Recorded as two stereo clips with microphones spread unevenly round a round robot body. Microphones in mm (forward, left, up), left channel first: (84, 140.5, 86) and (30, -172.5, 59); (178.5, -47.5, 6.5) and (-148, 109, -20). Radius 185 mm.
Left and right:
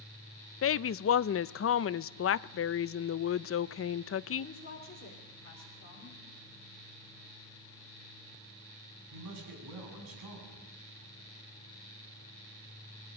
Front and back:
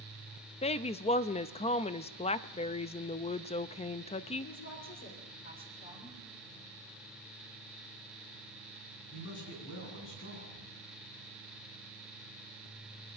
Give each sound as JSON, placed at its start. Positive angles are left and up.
{"t": 0.6, "sound": "a woman speaking", "azimuth_deg": 45, "distance_m": 0.5}
{"t": 4.4, "sound": "a woman speaking", "azimuth_deg": 30, "distance_m": 3.5}
{"t": 9.1, "sound": "a man speaking", "azimuth_deg": -85, "distance_m": 6.5}